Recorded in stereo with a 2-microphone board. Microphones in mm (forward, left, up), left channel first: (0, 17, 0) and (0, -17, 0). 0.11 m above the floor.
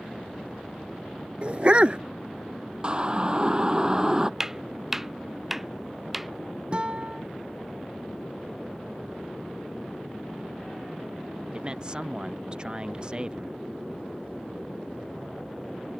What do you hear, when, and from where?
1.4 s a dog barking: 35° right (ahead or behind)
2.8 s a siren: 30° right (ahead or behind); by 4.3 s 20° right (ahead or behind)
4.4 s footsteps: 15° right (ahead or behind); by 6.3 s 10° right (ahead or behind)
6.7 s a guitar: 35° right (ahead or behind)
11.5 s a man speaking: 30° right (ahead or behind)